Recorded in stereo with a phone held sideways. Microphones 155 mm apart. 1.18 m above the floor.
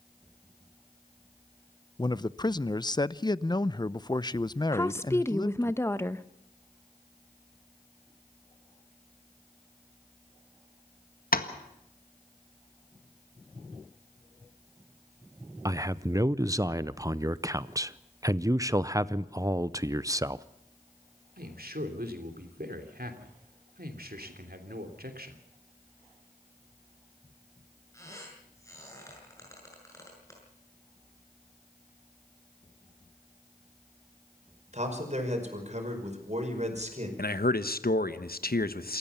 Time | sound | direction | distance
2.0 | a man speaking | 25° left (ahead or behind) | 0.5 m
4.7 | a woman speaking | 15° left (ahead or behind) | 0.8 m
11.3 | tapping | 70° left (ahead or behind) | 1.7 m
15.7 | a man speaking | 20° right (ahead or behind) | 0.5 m
21.4 | a man speaking | 80° right | 3 m
27.9 | a squeak | 20° left (ahead or behind) | 7 m
34.7 | a man speaking | 50° right (ahead or behind) | 5.5 m
37.2 | a man speaking | 75° left (ahead or behind) | 1.1 m